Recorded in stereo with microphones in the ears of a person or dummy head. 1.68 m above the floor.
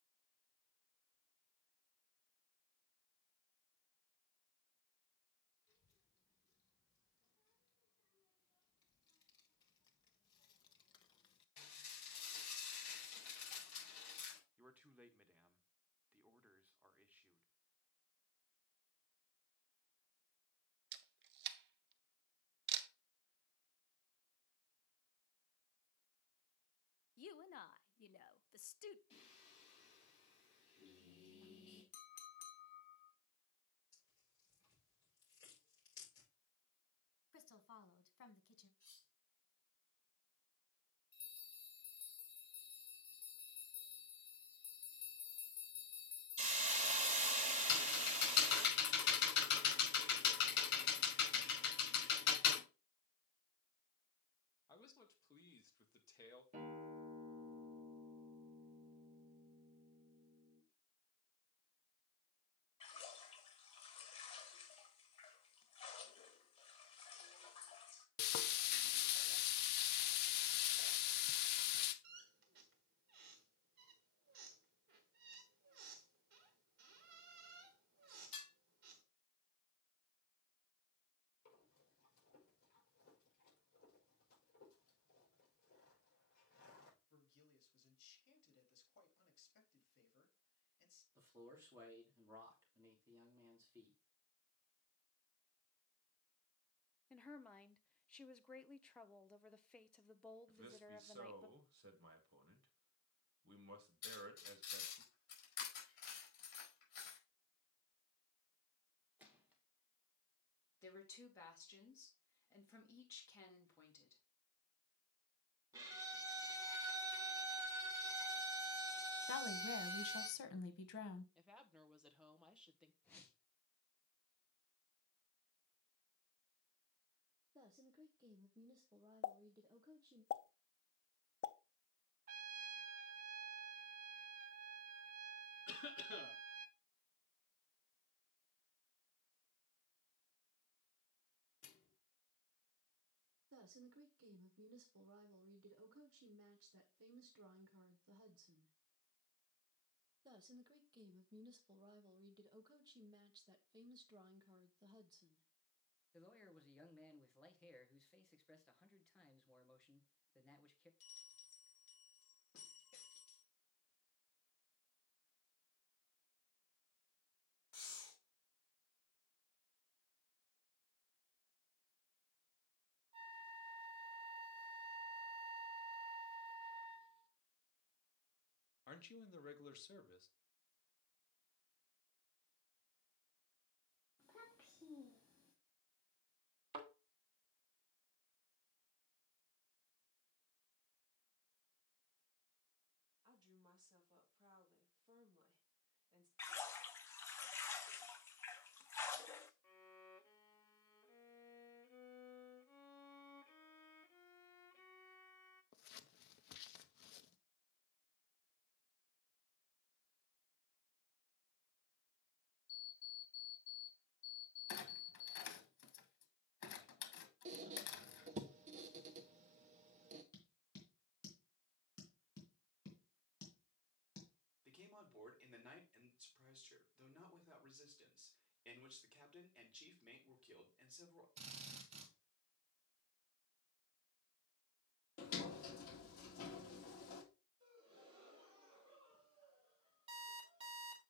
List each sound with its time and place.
5.7 s a child speaking: 20° left (ahead or behind), 5 m; by 11.5 s 30° left (ahead or behind), 0.8 m
11.6 s dishes clattering: 40° left (ahead or behind), 5.5 m
14.6 s a man speaking: 5° right (ahead or behind), 0.9 m
20.9 s a camera shutter: 55° right (ahead or behind), 0.5 m
27.2 s a woman speaking: 45° left (ahead or behind), 0.5 m
29.1 s singing: 35° left (ahead or behind), 4.5 m
31.9 s a clink: 45° left (ahead or behind), 1.1 m
33.9 s tearing paper: 20° left (ahead or behind), 6 m
37.3 s a woman speaking: 70° left (ahead or behind), 1.5 m
38.8 s cutlery clinking: 15° left (ahead or behind), 1.2 m
41.1 s a bell: 20° left (ahead or behind), 1.5 m
46.4 s a hiss: 30° right (ahead or behind), 1.0 m
47.7 s typing on a keyboard: 60° left (ahead or behind), 5 m
54.7 s a man speaking: 20° left (ahead or behind), 1.8 m
56.5 s a guitar: 40° right (ahead or behind), 2.5 m
62.8 s a splash: 35° left (ahead or behind), 1.0 m
68.2 s frying: 55° left (ahead or behind), 0.9 m
72.0 s a squeak: 50° right (ahead or behind), 1.4 m
78.3 s dishes clattering: 30° left (ahead or behind), 3 m
81.5 s breathing: 45° left (ahead or behind), 5.5 m
87.1 s a man speaking: 55° left (ahead or behind), 4 m
91.2 s a man speaking: 15° right (ahead or behind), 3 m
97.1 s a woman speaking: 5° left (ahead or behind), 0.8 m
100.5 s a man speaking: 60° right (ahead or behind), 1.9 m
104.0 s cutlery clinking: 50° left (ahead or behind), 4.5 m
109.2 s a gunshot: 10° right (ahead or behind), 1.7 m
110.8 s a woman speaking: 15° left (ahead or behind), 3.5 m
115.7 s a violin: 20° right (ahead or behind), 1.7 m
119.3 s a woman speaking: 65° left (ahead or behind), 1.3 m
121.3 s a woman speaking: 5° right (ahead or behind), 1.2 m
123.0 s a whoosh: 5° left (ahead or behind), 1.4 m
127.5 s a woman speaking: 20° right (ahead or behind), 1.0 m
129.2 s a pop: 55° left (ahead or behind), 0.5 m
132.3 s a trumpet: 45° right (ahead or behind), 0.5 m
135.7 s a cough: 65° left (ahead or behind), 4 m
141.6 s a microwave: 40° left (ahead or behind), 0.7 m
143.5 s a woman speaking: 70° right (ahead or behind), 1.2 m
150.2 s a woman speaking: 20° right (ahead or behind), 1.4 m
156.1 s a man speaking: 5° left (ahead or behind), 1.7 m
161.0 s a bell: 40° left (ahead or behind), 2 m
167.7 s breathing: 20° left (ahead or behind), 1.5 m
173.1 s a flute: 30° right (ahead or behind), 0.6 m
178.9 s a man speaking: 50° left (ahead or behind), 1.5 m
184.2 s a child speaking: 15° left (ahead or behind), 1.8 m
186.7 s a thud: 30° right (ahead or behind), 1.2 m
193.2 s a woman speaking: 25° right (ahead or behind), 2.5 m
196.4 s a splash: 15° left (ahead or behind), 0.5 m
199.6 s a violin: 20° left (ahead or behind), 0.6 m
205.7 s scissors: 55° left (ahead or behind), 0.8 m
212.7 s an alarm clock: 40° left (ahead or behind), 3 m
214.7 s a clunk: 65° left (ahead or behind), 1.4 m
217.4 s a squeak: 40° right (ahead or behind), 0.9 m
220.3 s tapping: 20° left (ahead or behind), 3.5 m
224.7 s a man speaking: 5° right (ahead or behind), 4 m
231.4 s a drill: 35° right (ahead or behind), 1.5 m
235.2 s a sliding door: 50° left (ahead or behind), 2 m
237.6 s a gasp: 30° right (ahead or behind), 2.5 m
240.1 s an alarm clock: 30° right (ahead or behind), 2.5 m